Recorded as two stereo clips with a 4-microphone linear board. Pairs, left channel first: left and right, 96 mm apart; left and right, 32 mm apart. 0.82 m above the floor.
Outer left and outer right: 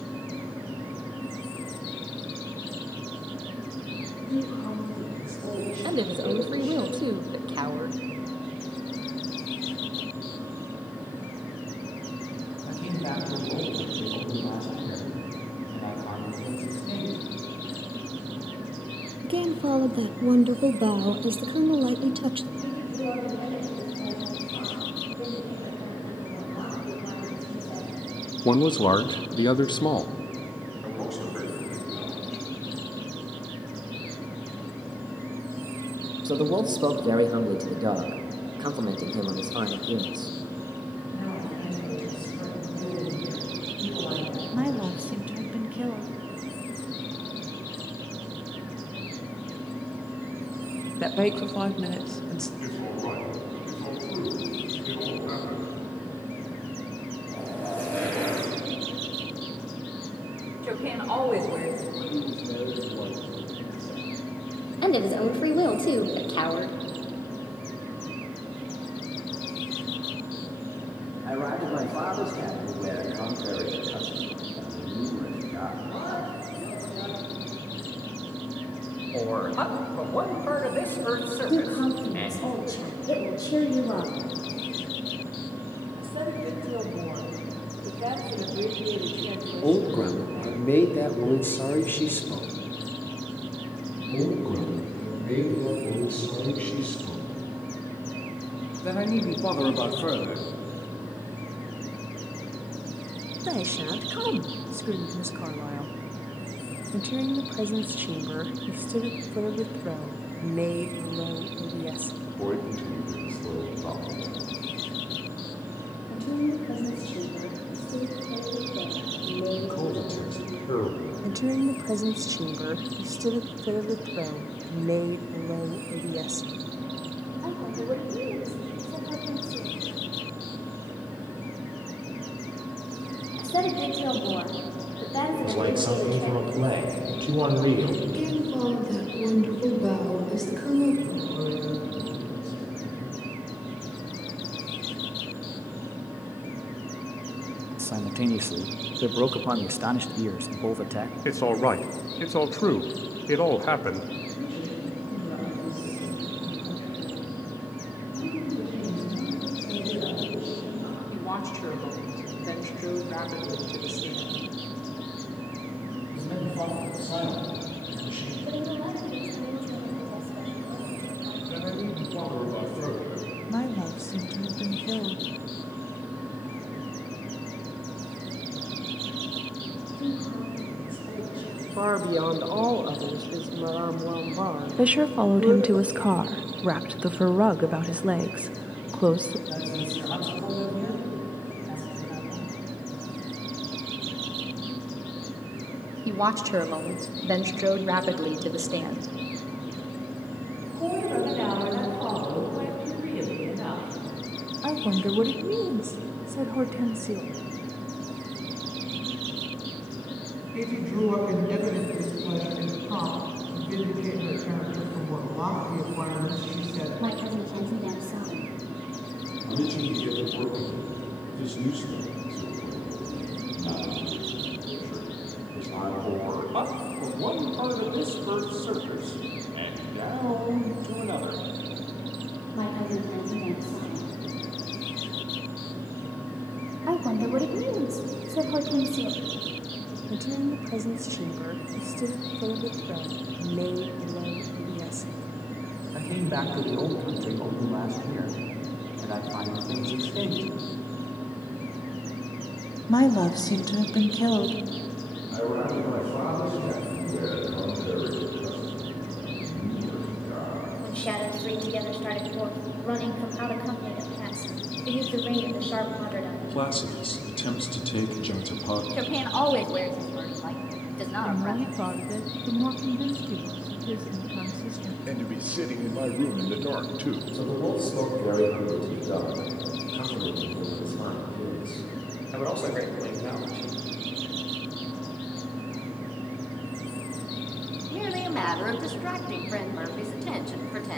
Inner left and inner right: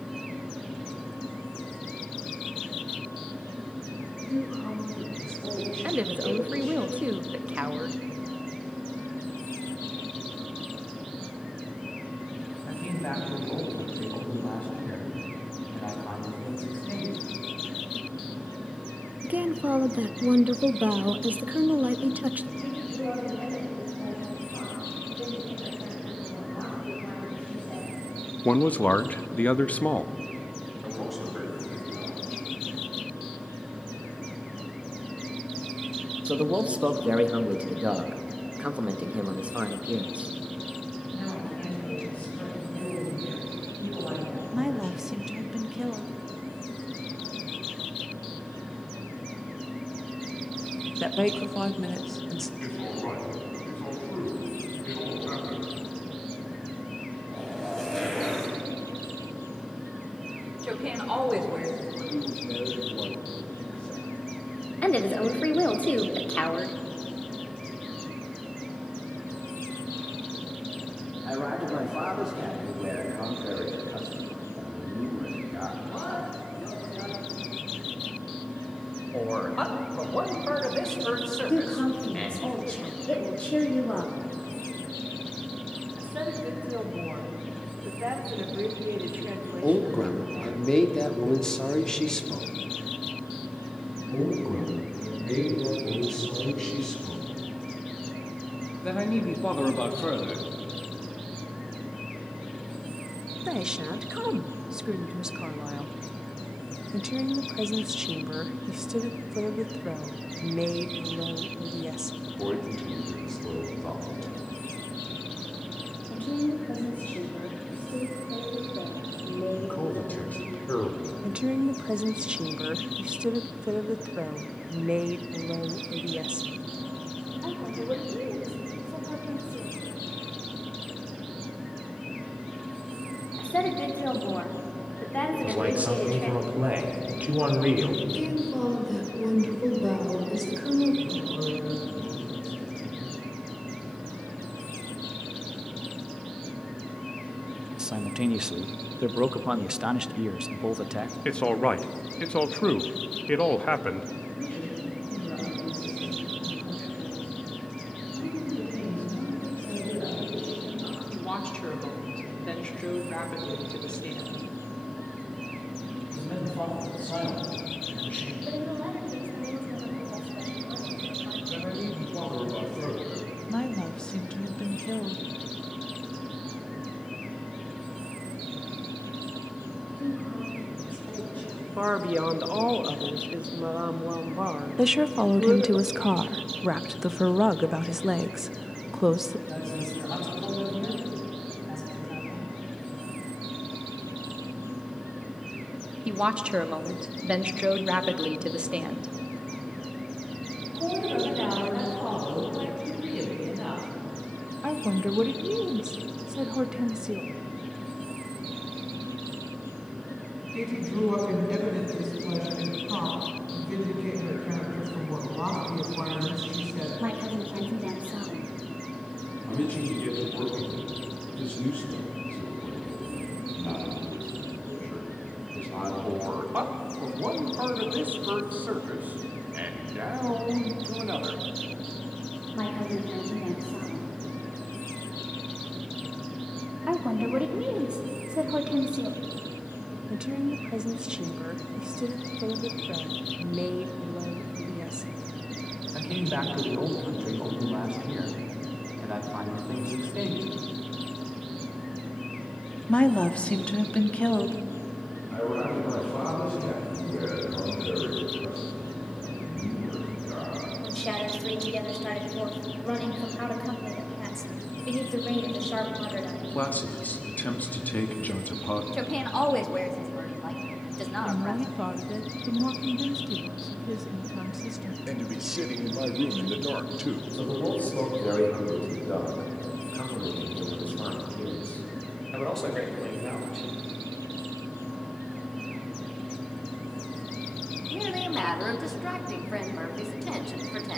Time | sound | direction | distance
4.3 | a woman speaking | 60° left (ahead or behind) | 8 m
5.8 | a woman speaking | 50° right (ahead or behind) | 0.8 m
12.7 | a man speaking | 85° left | 5 m
19.2 | a woman speaking | 65° right (ahead or behind) | 0.7 m
22.6 | a woman speaking | 65° left (ahead or behind) | 7 m
28.4 | a man speaking | 50° left (ahead or behind) | 0.6 m
30.8 | a man speaking | centre (ahead or behind) | 5 m
36.2 | a man speaking | 45° right (ahead or behind) | 1.3 m
41.1 | a woman speaking | 50° left (ahead or behind) | 6 m
44.5 | a woman speaking | 15° right (ahead or behind) | 1.2 m
51.0 | a woman speaking | 5° left (ahead or behind) | 1.0 m
52.6 | a man speaking | 75° left (ahead or behind) | 7 m
57.3 | a zipper | 20° left (ahead or behind) | 4.5 m
60.6 | a woman speaking | 20° right (ahead or behind) | 3 m
61.9 | a man speaking | 40° left (ahead or behind) | 1.8 m
64.8 | a woman speaking | 55° left (ahead or behind) | 1.6 m
71.2 | a man speaking | 10° right (ahead or behind) | 2.5 m
75.8 | a man speaking | 85° left | 9 m
79.1 | a man speaking | 20° left (ahead or behind) | 3 m
81.5 | a woman speaking | 40° left (ahead or behind) | 1.8 m
86.0 | a woman speaking | 70° right (ahead or behind) | 3.5 m
89.6 | a man speaking | 20° left (ahead or behind) | 1.6 m
94.1 | a man speaking | 15° left (ahead or behind) | 5.5 m
98.8 | a man speaking | 25° left (ahead or behind) | 1.3 m
103.5 | a woman speaking | 25° right (ahead or behind) | 0.8 m
106.9 | a woman speaking | 20° right (ahead or behind) | 0.6 m
112.3 | a man speaking | 15° left (ahead or behind) | 2.5 m
116.1 | a woman speaking | 70° left (ahead or behind) | 1.7 m
119.6 | a man speaking | 60° left (ahead or behind) | 2.5 m
121.2 | a woman speaking | 35° right (ahead or behind) | 0.5 m
127.4 | a woman speaking | 25° right (ahead or behind) | 2.5 m
133.4 | a woman speaking | 45° left (ahead or behind) | 2.5 m
135.3 | a man speaking | 55° right (ahead or behind) | 3 m
138.1 | a woman speaking | 5° left (ahead or behind) | 4 m
141.0 | a man speaking | 80° left | 7 m
147.8 | a man speaking | 25° right (ahead or behind) | 0.6 m
151.2 | a man speaking | 30° left (ahead or behind) | 0.7 m
154.4 | a woman speaking | 65° left (ahead or behind) | 6 m
161.1 | a woman speaking | 35° left (ahead or behind) | 2.5 m
166.1 | a man speaking | 60° left (ahead or behind) | 7.5 m
168.4 | a woman speaking | 75° right (ahead or behind) | 3.5 m
171.5 | a man speaking | 25° left (ahead or behind) | 3.5 m
173.5 | a woman speaking | 25° left (ahead or behind) | 1.1 m
180.0 | a woman speaking | 60° left (ahead or behind) | 8.5 m
181.8 | a woman speaking | 45° right (ahead or behind) | 1.1 m
184.8 | a woman speaking | 10° right (ahead or behind) | 0.6 m
189.5 | a woman speaking | 20° left (ahead or behind) | 5 m
196.1 | a woman speaking | 35° right (ahead or behind) | 1.0 m
200.7 | a woman speaking | 10° left (ahead or behind) | 5 m
204.6 | a woman speaking | 25° right (ahead or behind) | 1.1 m
210.5 | a woman speaking | 5° right (ahead or behind) | 6 m
217.0 | a woman speaking | 55° right (ahead or behind) | 1.8 m
219.5 | a man speaking | 70° left (ahead or behind) | 7 m
226.0 | a man speaking | 70° right (ahead or behind) | 2 m
232.5 | a woman speaking | 65° left (ahead or behind) | 2.5 m
236.9 | a woman speaking | 35° right (ahead or behind) | 2.0 m
240.1 | a woman speaking | 30° right (ahead or behind) | 0.7 m
245.9 | a man speaking | 30° right (ahead or behind) | 3.5 m
252.9 | a woman speaking | 40° left (ahead or behind) | 1.3 m
255.3 | a man speaking | 75° left (ahead or behind) | 6.5 m
260.8 | a woman speaking | 10° left (ahead or behind) | 3 m
266.5 | a man speaking | 65° left (ahead or behind) | 1.4 m
268.9 | a woman speaking | 15° left (ahead or behind) | 1.5 m
271.2 | a woman speaking | 10° right (ahead or behind) | 0.7 m
275.1 | a man speaking | 15° right (ahead or behind) | 1.4 m
277.3 | a man speaking | 60° left (ahead or behind) | 4 m
282.3 | a man speaking | 10° left (ahead or behind) | 4.5 m
287.9 | a woman speaking | 5° left (ahead or behind) | 1.9 m